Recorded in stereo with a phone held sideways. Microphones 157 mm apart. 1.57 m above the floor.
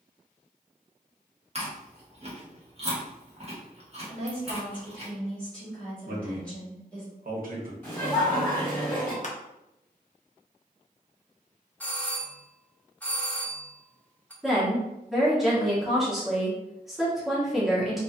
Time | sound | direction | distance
1.6 | chewing | 40° right (ahead or behind) | 1.0 m
4.1 | a woman speaking | 10° left (ahead or behind) | 1.5 m
6.0 | a man speaking | 65° right (ahead or behind) | 0.9 m
7.8 | laughter | 10° left (ahead or behind) | 1.6 m
9.2 | crushing | 50° left (ahead or behind) | 0.6 m
11.8 | a doorbell | 10° left (ahead or behind) | 0.5 m
14.4 | a woman speaking | centre (ahead or behind) | 0.9 m